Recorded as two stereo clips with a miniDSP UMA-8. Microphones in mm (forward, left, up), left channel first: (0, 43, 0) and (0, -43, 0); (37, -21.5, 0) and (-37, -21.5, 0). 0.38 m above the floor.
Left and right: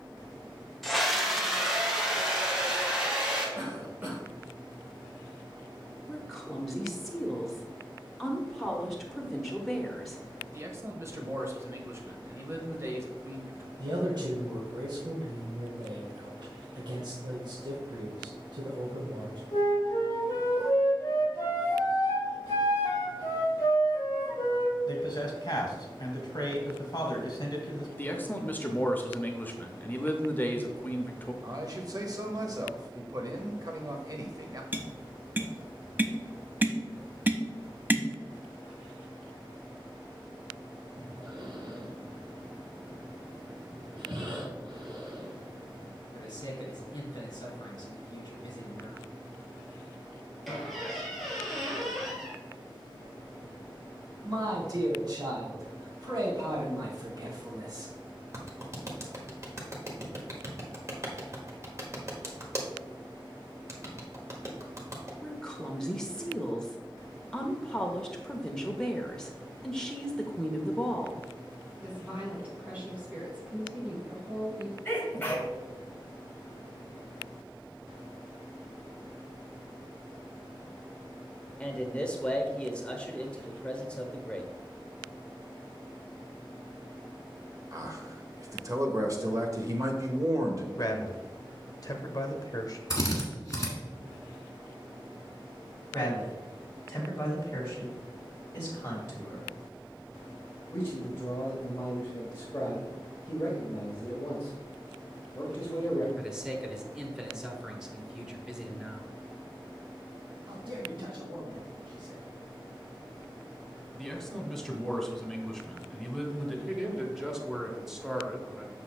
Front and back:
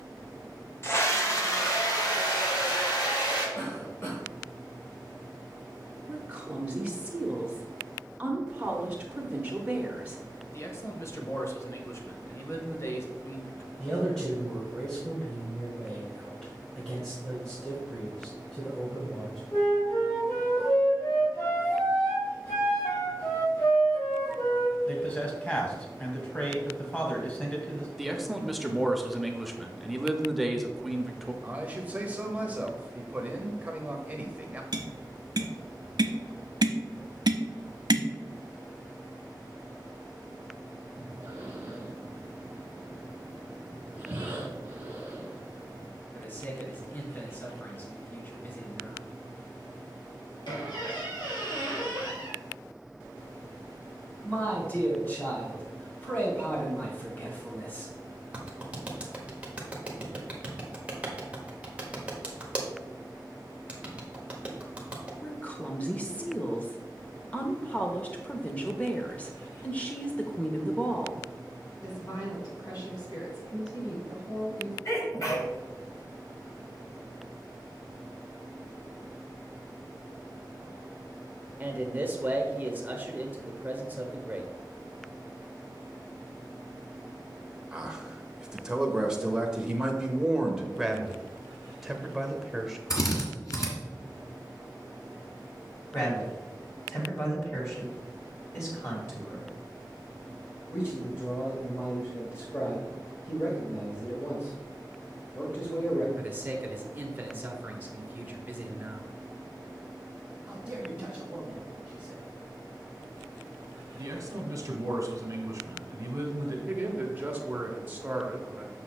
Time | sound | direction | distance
0.8 | a scream | 5° left | 1.3 m
3.5 | a cough | 30° right | 2 m
6.1 | a woman speaking | 175° left | 1.2 m
10.5 | a man speaking | 40° right | 1.3 m
13.8 | a man speaking | 80° right | 1.7 m
19.5 | a flute | 45° left | 3.5 m
24.9 | a man speaking | 65° left | 2.0 m
28.0 | a man speaking | 90° left | 0.8 m
31.4 | a man speaking | 115° right | 1.2 m
34.7 | tapping | 155° right | 0.7 m
41.0 | breathing | 115° right | 2.0 m
46.1 | a man speaking | 55° left | 3 m
50.5 | a squeak | straight ahead | 2.5 m
54.2 | a man speaking | 60° right | 2.5 m
58.3 | a clap | 120° right | 1.3 m
65.2 | a woman speaking | 20° left | 0.8 m
71.8 | a woman speaking | 20° right | 3.5 m
74.8 | a sneeze | 30° left | 1.9 m
81.6 | a man speaking | 150° left | 1.2 m
87.7 | a man speaking | 105° right | 1.1 m
90.8 | a man speaking | 95° left | 1.1 m
92.9 | a drill | 40° left | 1.7 m
95.9 | a man speaking | 35° left | 2 m
100.7 | a man speaking | 40° left | 1.2 m
106.2 | a man speaking | 165° right | 1.1 m
110.5 | a man speaking | 95° right | 2 m
114.0 | a man speaking | 175° left | 1.4 m
116.7 | a man speaking | 170° right | 1.1 m